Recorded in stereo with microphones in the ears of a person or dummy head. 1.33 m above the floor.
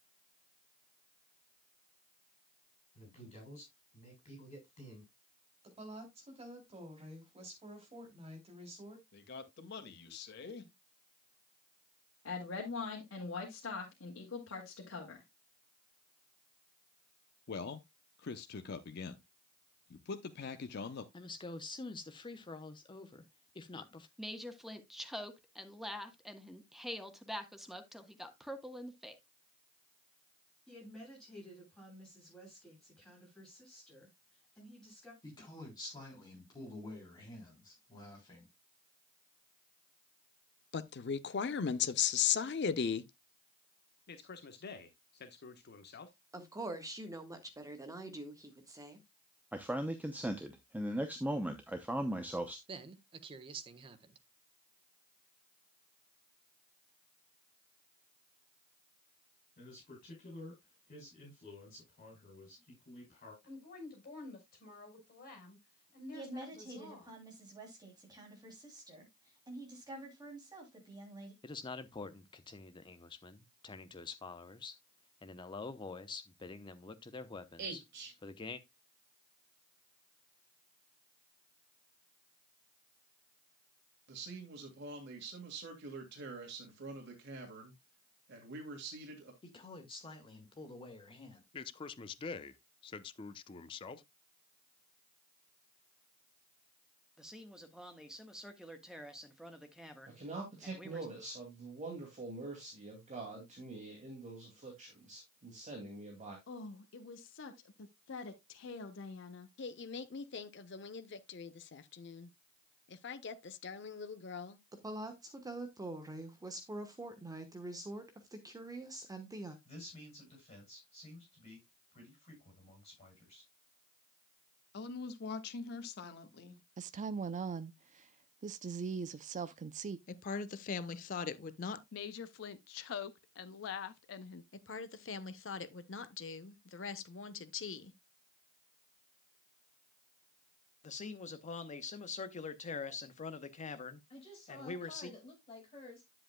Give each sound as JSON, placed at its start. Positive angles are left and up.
{"t": 3.0, "sound": "a man speaking", "side_deg": 40, "distance_m": 8.0}
{"t": 5.6, "sound": "a woman speaking", "side_deg": -30, "distance_m": 3.0}
{"t": 9.1, "sound": "a man speaking", "side_deg": 65, "distance_m": 1.9}
{"t": 12.2, "sound": "a woman speaking", "side_deg": 85, "distance_m": 2.0}
{"t": 17.5, "sound": "a man speaking", "side_deg": 55, "distance_m": 0.7}
{"t": 21.1, "sound": "a woman speaking", "side_deg": 25, "distance_m": 1.0}
{"t": 24.2, "sound": "a woman speaking", "side_deg": 0, "distance_m": 1.2}
{"t": 30.7, "sound": "a woman speaking", "side_deg": 5, "distance_m": 7.5}
{"t": 35.2, "sound": "a man speaking", "side_deg": 25, "distance_m": 3.5}
{"t": 40.7, "sound": "a woman speaking", "side_deg": 55, "distance_m": 0.7}
{"t": 44.1, "sound": "a man speaking", "side_deg": 60, "distance_m": 1.1}
{"t": 46.3, "sound": "a woman speaking", "side_deg": -15, "distance_m": 1.4}
{"t": 49.5, "sound": "a man speaking", "side_deg": -5, "distance_m": 0.6}
{"t": 52.7, "sound": "a man speaking", "side_deg": -30, "distance_m": 1.2}
{"t": 59.6, "sound": "a man speaking", "side_deg": 45, "distance_m": 6.0}
{"t": 63.4, "sound": "a woman speaking", "side_deg": 55, "distance_m": 4.5}
{"t": 66.1, "sound": "a woman speaking", "side_deg": -20, "distance_m": 3.0}
{"t": 71.4, "sound": "a man speaking", "side_deg": 25, "distance_m": 0.8}
{"t": 77.6, "sound": "a woman speaking", "side_deg": -60, "distance_m": 2.0}
{"t": 84.1, "sound": "a man speaking", "side_deg": -65, "distance_m": 2.0}
{"t": 89.4, "sound": "a man speaking", "side_deg": 30, "distance_m": 1.7}
{"t": 91.5, "sound": "a man speaking", "side_deg": 30, "distance_m": 0.8}
{"t": 97.2, "sound": "a man speaking", "side_deg": -5, "distance_m": 1.3}
{"t": 100.1, "sound": "a man speaking", "side_deg": -40, "distance_m": 2.5}
{"t": 106.5, "sound": "a woman speaking", "side_deg": 70, "distance_m": 1.1}
{"t": 109.6, "sound": "a woman speaking", "side_deg": 60, "distance_m": 0.8}
{"t": 114.7, "sound": "a woman speaking", "side_deg": -15, "distance_m": 1.1}
{"t": 119.7, "sound": "a man speaking", "side_deg": 40, "distance_m": 7.5}
{"t": 124.7, "sound": "a woman speaking", "side_deg": 60, "distance_m": 1.4}
{"t": 126.8, "sound": "a woman speaking", "side_deg": -35, "distance_m": 0.5}
{"t": 130.1, "sound": "a woman speaking", "side_deg": 45, "distance_m": 0.9}
{"t": 131.9, "sound": "a woman speaking", "side_deg": 75, "distance_m": 0.8}
{"t": 134.5, "sound": "a woman speaking", "side_deg": 65, "distance_m": 1.0}
{"t": 140.8, "sound": "a man speaking", "side_deg": 40, "distance_m": 0.9}
{"t": 144.1, "sound": "a woman speaking", "side_deg": 35, "distance_m": 5.0}